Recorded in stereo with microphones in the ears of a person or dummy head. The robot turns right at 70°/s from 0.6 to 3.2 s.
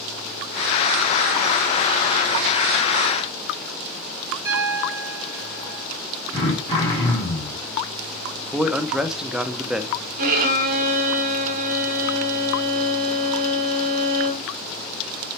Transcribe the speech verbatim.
Boy undressed and got into bed.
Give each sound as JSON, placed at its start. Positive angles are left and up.
{"t": 4.5, "sound": "a piano", "side_deg": -20, "distance_m": 3.0}
{"t": 6.3, "sound": "throat clearing", "side_deg": 35, "distance_m": 3.0}
{"t": 8.5, "sound": "a man speaking", "side_deg": -10, "distance_m": 0.6}
{"t": 10.2, "sound": "a violin", "side_deg": -55, "distance_m": 1.7}